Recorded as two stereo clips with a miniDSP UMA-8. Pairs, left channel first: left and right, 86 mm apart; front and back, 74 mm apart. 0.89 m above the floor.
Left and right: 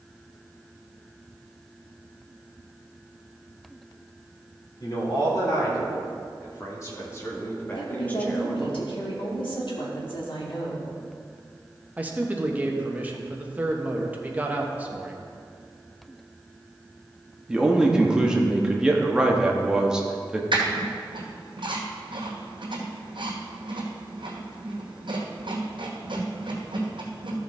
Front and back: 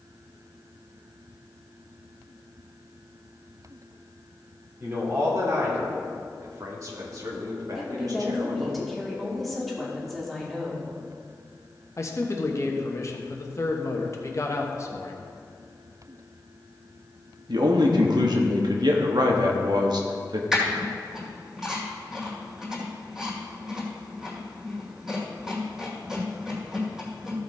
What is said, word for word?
You know all that I do. And Frank Spencer leaned It back would in be his better chair for with a me to carry only such weapons as I know. I stupidly gave permission for the third motor to be got out this morning. The only conclusion they could yet arrive at was that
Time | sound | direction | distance
4.8 | a man speaking | 125° left | 3.5 m
7.8 | a woman speaking | 90° left | 2 m
12.0 | a man speaking | 25° right | 1.1 m
17.5 | a man speaking | 170° right | 1.2 m
20.5 | a squeak | 100° right | 2 m